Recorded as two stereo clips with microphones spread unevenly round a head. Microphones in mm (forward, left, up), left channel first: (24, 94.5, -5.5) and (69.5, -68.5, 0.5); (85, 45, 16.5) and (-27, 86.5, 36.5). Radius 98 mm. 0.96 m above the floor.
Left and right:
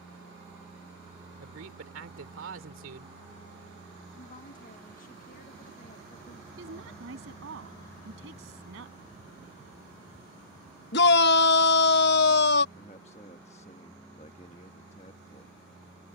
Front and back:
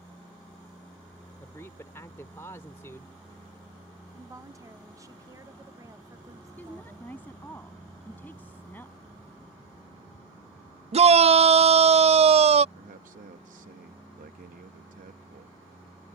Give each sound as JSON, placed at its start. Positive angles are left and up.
{"t": 1.4, "sound": "a man speaking", "azimuth_deg": -95}
{"t": 4.2, "sound": "a woman speaking", "azimuth_deg": 95}
{"t": 6.6, "sound": "a woman speaking", "azimuth_deg": -100}
{"t": 10.9, "sound": "a shout", "azimuth_deg": 125}
{"t": 12.8, "sound": "a man speaking", "azimuth_deg": 165}